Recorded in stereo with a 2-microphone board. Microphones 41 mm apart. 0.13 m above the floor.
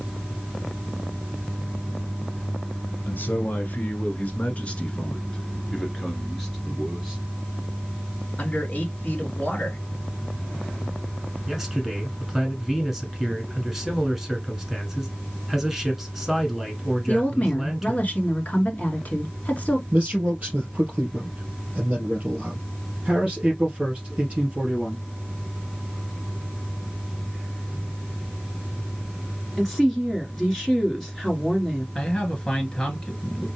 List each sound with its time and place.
3.1 s a man speaking: 50° left (ahead or behind), 1.7 m; by 7.2 s 10° right (ahead or behind), 2 m
8.4 s a man speaking: 35° left (ahead or behind), 1.8 m
11.5 s a man speaking: 10° right (ahead or behind), 1.3 m
17.1 s a woman speaking: 40° left (ahead or behind), 1.6 m
19.9 s a man speaking: 40° right (ahead or behind), 3 m
23.1 s a man speaking: 35° right (ahead or behind), 3 m
29.6 s a woman speaking: 5° right (ahead or behind), 1.5 m
31.9 s a man speaking: 15° left (ahead or behind), 1.9 m